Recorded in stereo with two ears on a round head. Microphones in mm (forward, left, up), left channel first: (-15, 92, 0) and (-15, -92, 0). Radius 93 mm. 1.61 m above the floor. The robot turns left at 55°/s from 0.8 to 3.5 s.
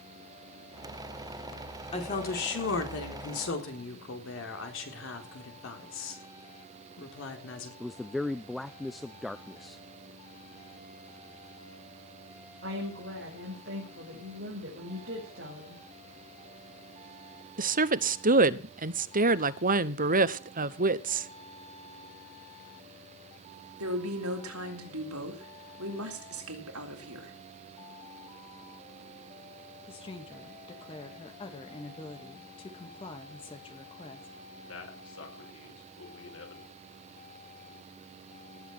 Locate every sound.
1.9 s a woman speaking: 150° left, 4 m; by 7.7 s 65° left, 4 m
7.8 s a man speaking: centre (ahead or behind), 0.5 m
12.6 s a woman speaking: 50° right (ahead or behind), 5 m
17.6 s a woman speaking: 40° right (ahead or behind), 0.8 m
23.8 s a woman speaking: 85° right, 3.5 m
29.9 s a woman speaking: 25° left (ahead or behind), 2.5 m
34.7 s a man speaking: 80° left, 5 m